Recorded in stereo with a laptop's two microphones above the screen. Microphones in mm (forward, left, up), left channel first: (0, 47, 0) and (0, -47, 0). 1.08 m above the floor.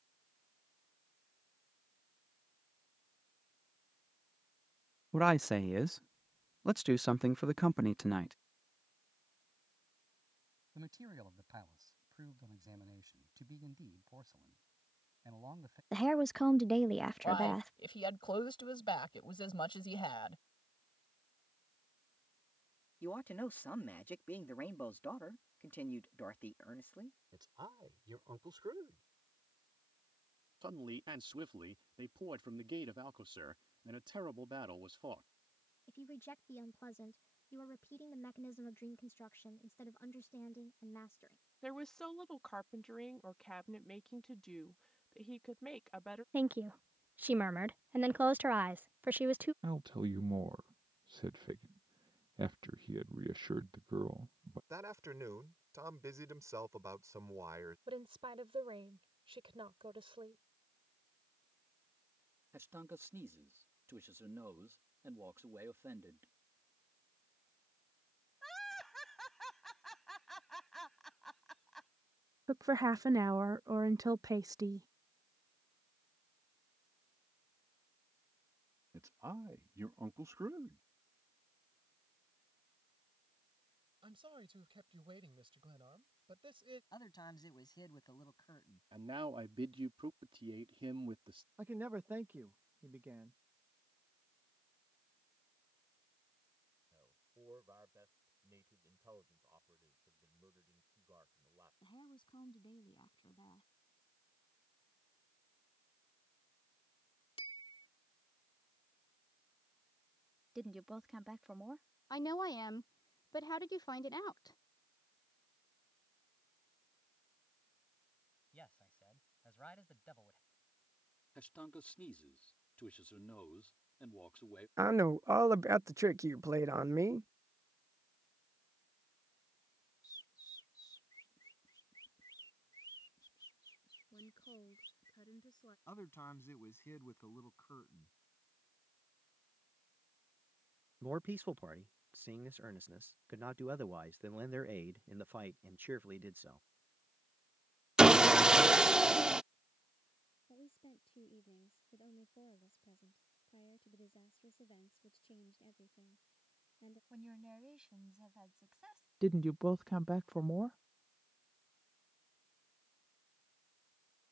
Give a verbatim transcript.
What I say is, let's do something for the company tonight. The material of the palace proved on examination to be indeed porcelain, and along the fa- The hair was combed daily after a Why, bath. If he had clothes to his back, it was as much as he had. You ought to know some magic, being the Rainbow's daughter, continued Dorothy earnestly. It's I, your Uncle Scrooge. Suddenly and swiftly they poured from the gate of Alcocer, and a terrible battle was fought. If you reject the unpleasant, you are repeating the mechanism of dream construction instead of understanding and mastering. There was so little carpentering or cabinet making to do that he could make a better... Thank you, she murmured, and then closed her eyes, for she was too... I'll tell you more, said Fagin, after he had reassured the girl. But that afternoon, Tom busied himself about some wires. But in spite of the rain, she could not go to sleep. Kashtanka sneezes, twishes her nose, and walks away offended. Cook for half an hour or until pasty. It's I, your Uncle Scrooge. I'm sorry to have kept you waiting, Mister Glenarm, but this is... Other times it was hid with a little curtain. And now I bid you propitiate him with the... I can never thank you, he began. Four of our best native intelligence operatives have been murdered in Sugark in the last... The hair was combed daily after a bath. Didn't you both come back for more? I know I am, but how did you find it out? Yes, I said, as right as the devil would have. Kashtanka sneezes, twishes her nose, and walks away. I know all about the trick you played on me. When cold, cut into slices. Other times it was hid with a little curtain. More peaceful party, seeing this earnestness, could not do otherwise than lend their aid in the fight, and cheerfully did so. But we spent two evenings with only four of us present, prior to the disastrous events which changed everything. And when your narrations have had success... Didn't you both come back for more?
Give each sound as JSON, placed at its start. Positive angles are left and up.
{"t": 5.1, "sound": "a man speaking", "side_deg": 0}
{"t": 10.8, "sound": "a man speaking", "side_deg": -45}
{"t": 15.9, "sound": "a woman speaking", "side_deg": 5}
{"t": 17.2, "sound": "a man speaking", "side_deg": 65}
{"t": 23.0, "sound": "a man speaking", "side_deg": 20}
{"t": 27.3, "sound": "a man speaking", "side_deg": -55}
{"t": 30.6, "sound": "a man speaking", "side_deg": -60}
{"t": 35.9, "sound": "a woman speaking", "side_deg": 30}
{"t": 41.6, "sound": "a woman speaking", "side_deg": 5}
{"t": 46.3, "sound": "a woman speaking", "side_deg": -20}
{"t": 49.6, "sound": "a man speaking", "side_deg": -55}
{"t": 54.7, "sound": "a man speaking", "side_deg": -35}
{"t": 57.9, "sound": "a woman speaking", "side_deg": -85}
{"t": 62.5, "sound": "a man speaking", "side_deg": -30}
{"t": 68.4, "sound": "laughter", "side_deg": 5}
{"t": 72.5, "sound": "a woman speaking", "side_deg": -40}
{"t": 78.9, "sound": "a man speaking", "side_deg": -35}
{"t": 84.0, "sound": "a man speaking", "side_deg": -75}
{"t": 86.9, "sound": "a man speaking", "side_deg": 50}
{"t": 88.9, "sound": "a man speaking", "side_deg": -80}
{"t": 91.6, "sound": "a man speaking", "side_deg": -25}
{"t": 96.9, "sound": "a man speaking", "side_deg": -35}
{"t": 101.8, "sound": "a woman speaking", "side_deg": 65}
{"t": 107.4, "sound": "a bell", "side_deg": 85}
{"t": 110.5, "sound": "a woman speaking", "side_deg": -5}
{"t": 112.1, "sound": "a woman speaking", "side_deg": 50}
{"t": 118.5, "sound": "a man speaking", "side_deg": 15}
{"t": 121.3, "sound": "a man speaking", "side_deg": 15}
{"t": 124.8, "sound": "a man speaking", "side_deg": -35}
{"t": 130.0, "sound": "a bird", "side_deg": 45}
{"t": 134.1, "sound": "a woman speaking", "side_deg": 55}
{"t": 135.9, "sound": "a man speaking", "side_deg": 25}
{"t": 141.0, "sound": "a man speaking", "side_deg": -20}
{"t": 148.0, "sound": "sawing", "side_deg": -10}
{"t": 150.5, "sound": "a woman speaking", "side_deg": 90}
{"t": 157.1, "sound": "a woman speaking", "side_deg": -10}
{"t": 159.2, "sound": "a woman speaking", "side_deg": -5}